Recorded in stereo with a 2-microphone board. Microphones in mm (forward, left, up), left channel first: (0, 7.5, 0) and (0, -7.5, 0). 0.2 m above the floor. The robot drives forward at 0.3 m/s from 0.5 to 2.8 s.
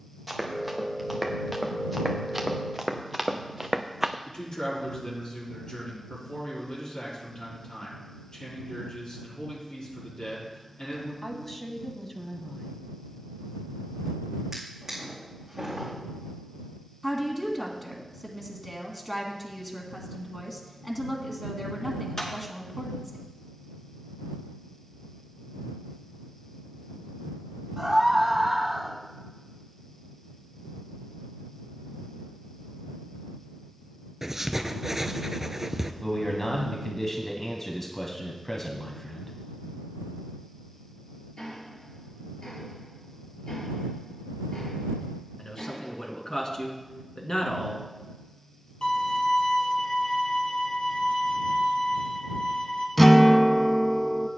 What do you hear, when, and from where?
0.3 s running footsteps: centre (ahead or behind), 2.5 m; by 4.2 s 20° right (ahead or behind), 0.6 m
4.2 s a man speaking: 60° left (ahead or behind), 5 m
11.2 s a woman speaking: 15° left (ahead or behind), 1.2 m
14.5 s a drawer: 30° right (ahead or behind), 4 m
17.0 s a woman speaking: 10° left (ahead or behind), 2 m
22.2 s a clap: 40° left (ahead or behind), 2.5 m
27.8 s a scream: 20° right (ahead or behind), 1.6 m
34.2 s writing: 25° right (ahead or behind), 0.6 m
36.0 s a man speaking: 25° left (ahead or behind), 1.1 m
41.4 s ticking: 60° left (ahead or behind), 2.5 m
45.4 s a man speaking: 50° left (ahead or behind), 2 m
48.8 s a violin: 65° left (ahead or behind), 3.5 m
53.0 s a guitar: 10° left (ahead or behind), 0.8 m